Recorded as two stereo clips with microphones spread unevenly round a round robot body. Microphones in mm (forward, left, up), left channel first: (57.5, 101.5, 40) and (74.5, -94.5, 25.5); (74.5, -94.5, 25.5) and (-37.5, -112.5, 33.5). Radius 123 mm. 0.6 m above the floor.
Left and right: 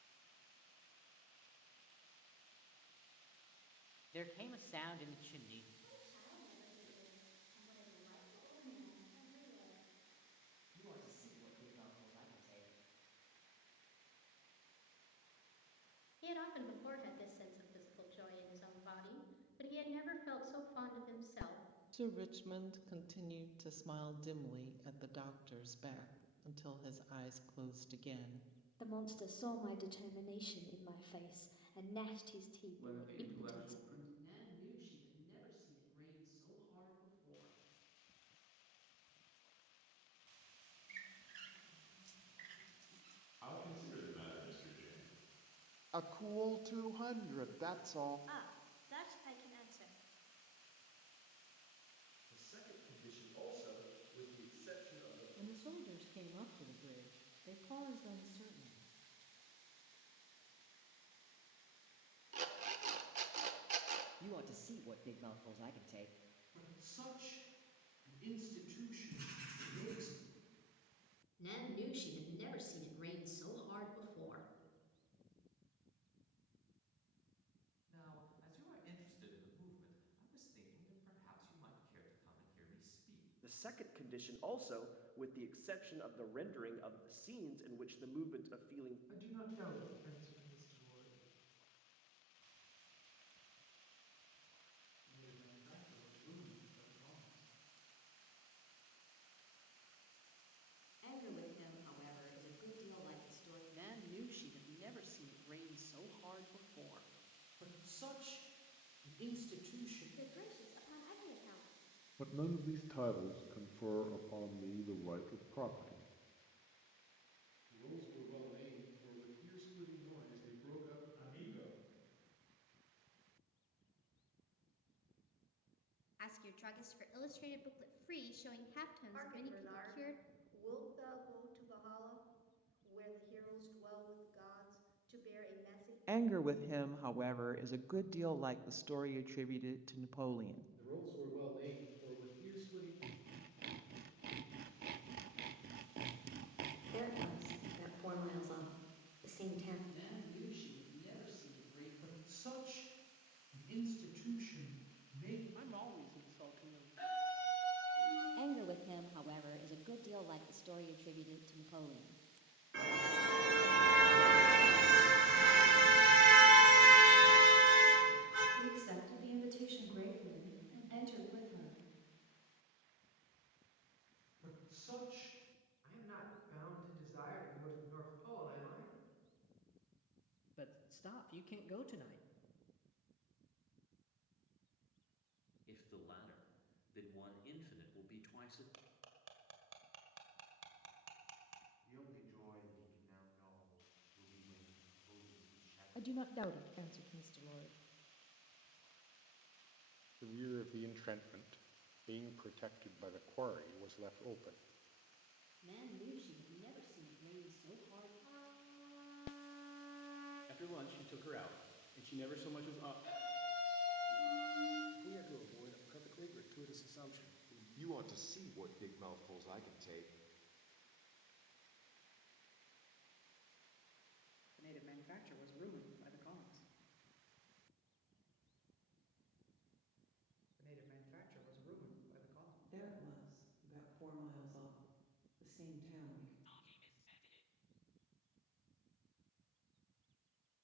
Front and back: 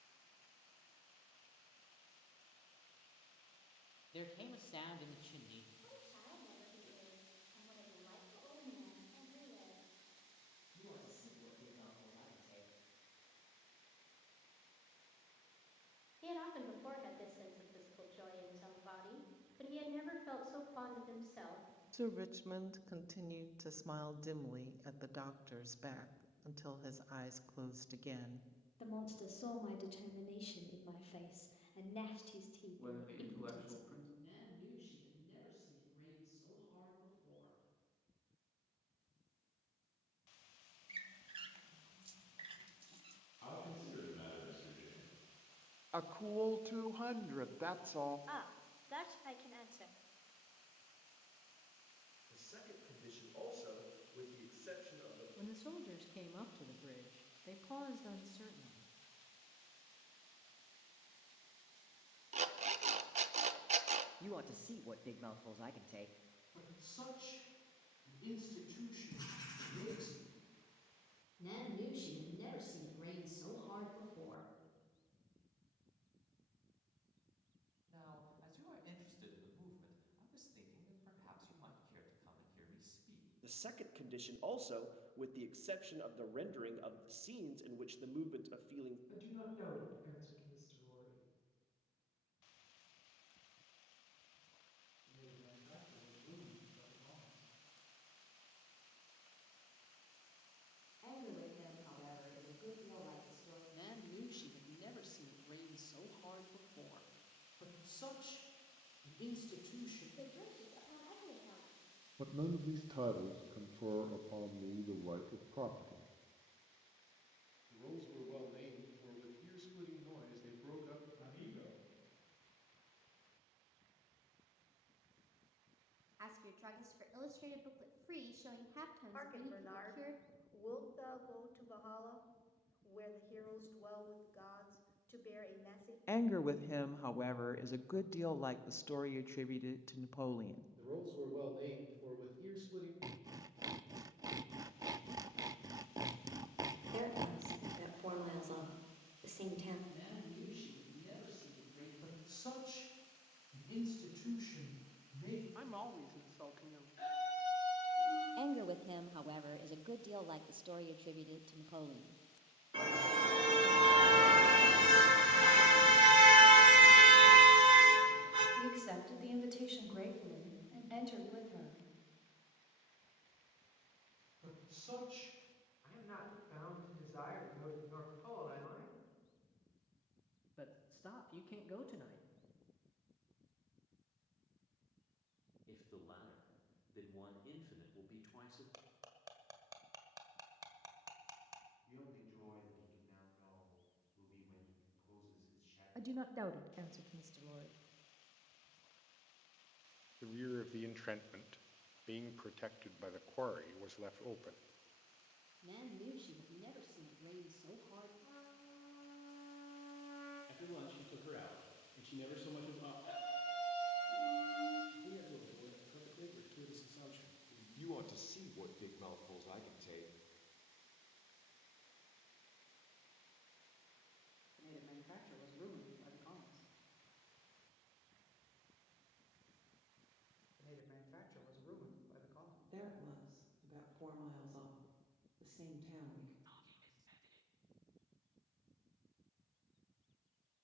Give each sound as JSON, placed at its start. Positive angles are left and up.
{"t": 4.1, "sound": "a man speaking", "azimuth_deg": 15, "distance_m": 1.2}
{"t": 5.8, "sound": "a woman speaking", "azimuth_deg": -60, "distance_m": 3.5}
{"t": 10.7, "sound": "a man speaking", "azimuth_deg": -15, "distance_m": 4.0}
{"t": 16.2, "sound": "a woman speaking", "azimuth_deg": 90, "distance_m": 1.6}
{"t": 21.9, "sound": "a woman speaking", "azimuth_deg": -115, "distance_m": 0.8}
{"t": 28.8, "sound": "a woman speaking", "azimuth_deg": 30, "distance_m": 1.5}
{"t": 32.8, "sound": "a man speaking", "azimuth_deg": -70, "distance_m": 5.5}
{"t": 34.2, "sound": "a woman speaking", "azimuth_deg": 0, "distance_m": 6.5}
{"t": 40.9, "sound": "a squeak", "azimuth_deg": -145, "distance_m": 0.7}
{"t": 43.4, "sound": "a man speaking", "azimuth_deg": 5, "distance_m": 5.0}
{"t": 45.9, "sound": "a woman speaking", "azimuth_deg": -110, "distance_m": 0.8}
{"t": 48.3, "sound": "a woman speaking", "azimuth_deg": -90, "distance_m": 1.5}
{"t": 52.3, "sound": "a man speaking", "azimuth_deg": -85, "distance_m": 7.0}
{"t": 55.4, "sound": "a woman speaking", "azimuth_deg": -75, "distance_m": 1.0}
{"t": 62.3, "sound": "an alarm clock", "azimuth_deg": -145, "distance_m": 0.6}
{"t": 64.2, "sound": "a man speaking", "azimuth_deg": -95, "distance_m": 0.7}
{"t": 66.5, "sound": "a man speaking", "azimuth_deg": -40, "distance_m": 5.5}
{"t": 69.1, "sound": "writing", "azimuth_deg": -45, "distance_m": 5.0}
{"t": 71.4, "sound": "a woman speaking", "azimuth_deg": 70, "distance_m": 2.5}
{"t": 77.9, "sound": "a man speaking", "azimuth_deg": -120, "distance_m": 4.0}
{"t": 83.4, "sound": "a man speaking", "azimuth_deg": -160, "distance_m": 0.9}
{"t": 89.1, "sound": "a woman speaking", "azimuth_deg": -5, "distance_m": 6.0}
{"t": 95.1, "sound": "a man speaking", "azimuth_deg": 25, "distance_m": 8.0}
{"t": 101.0, "sound": "a woman speaking", "azimuth_deg": 75, "distance_m": 2.5}
{"t": 103.7, "sound": "a woman speaking", "azimuth_deg": -15, "distance_m": 1.5}
{"t": 107.6, "sound": "a man speaking", "azimuth_deg": -30, "distance_m": 2.5}
{"t": 110.2, "sound": "a woman speaking", "azimuth_deg": 65, "distance_m": 1.4}
{"t": 112.2, "sound": "a man speaking", "azimuth_deg": -175, "distance_m": 0.7}
{"t": 117.7, "sound": "a man speaking", "azimuth_deg": -80, "distance_m": 4.5}
{"t": 121.2, "sound": "a man speaking", "azimuth_deg": 45, "distance_m": 9.0}
{"t": 126.2, "sound": "a woman speaking", "azimuth_deg": 125, "distance_m": 0.9}
{"t": 129.1, "sound": "a woman speaking", "azimuth_deg": -60, "distance_m": 2.5}
{"t": 136.1, "sound": "a woman speaking", "azimuth_deg": -25, "distance_m": 0.7}
{"t": 140.8, "sound": "a man speaking", "azimuth_deg": -120, "distance_m": 2.5}
{"t": 143.0, "sound": "sawing", "azimuth_deg": -110, "distance_m": 0.6}
{"t": 146.9, "sound": "a woman speaking", "azimuth_deg": -145, "distance_m": 2.5}
{"t": 149.9, "sound": "a woman speaking", "azimuth_deg": 30, "distance_m": 9.0}
{"t": 152.0, "sound": "a man speaking", "azimuth_deg": -45, "distance_m": 4.5}
{"t": 155.6, "sound": "a woman speaking", "azimuth_deg": -85, "distance_m": 1.2}
{"t": 157.0, "sound": "a scream", "azimuth_deg": 15, "distance_m": 8.0}
{"t": 158.4, "sound": "a woman speaking", "azimuth_deg": -140, "distance_m": 0.8}
{"t": 162.7, "sound": "a car horn", "azimuth_deg": -125, "distance_m": 4.0}
{"t": 168.6, "sound": "a woman speaking", "azimuth_deg": -85, "distance_m": 4.0}
{"t": 174.4, "sound": "a man speaking", "azimuth_deg": -130, "distance_m": 4.0}
{"t": 175.8, "sound": "a woman speaking", "azimuth_deg": -65, "distance_m": 6.0}
{"t": 180.6, "sound": "a man speaking", "azimuth_deg": 75, "distance_m": 0.8}
{"t": 185.7, "sound": "a man speaking", "azimuth_deg": 65, "distance_m": 1.7}
{"t": 188.7, "sound": "cutlery clinking", "azimuth_deg": -110, "distance_m": 1.6}
{"t": 191.9, "sound": "a man speaking", "azimuth_deg": -5, "distance_m": 6.5}
{"t": 195.9, "sound": "a woman speaking", "azimuth_deg": 145, "distance_m": 0.7}
{"t": 200.2, "sound": "a man speaking", "azimuth_deg": -75, "distance_m": 0.6}
{"t": 205.6, "sound": "a woman speaking", "azimuth_deg": -130, "distance_m": 1.2}
{"t": 208.2, "sound": "a trumpet", "azimuth_deg": 45, "distance_m": 7.5}
{"t": 210.5, "sound": "a man speaking", "azimuth_deg": 15, "distance_m": 1.5}
{"t": 213.0, "sound": "a scream", "azimuth_deg": 55, "distance_m": 5.0}
{"t": 214.9, "sound": "a man speaking", "azimuth_deg": 25, "distance_m": 1.7}
{"t": 217.8, "sound": "a man speaking", "azimuth_deg": -20, "distance_m": 1.3}
{"t": 224.6, "sound": "a man speaking", "azimuth_deg": 60, "distance_m": 1.6}
{"t": 230.6, "sound": "a man speaking", "azimuth_deg": -50, "distance_m": 2.5}
{"t": 232.7, "sound": "a woman speaking", "azimuth_deg": -135, "distance_m": 1.8}
{"t": 236.4, "sound": "whispering", "azimuth_deg": 145, "distance_m": 0.7}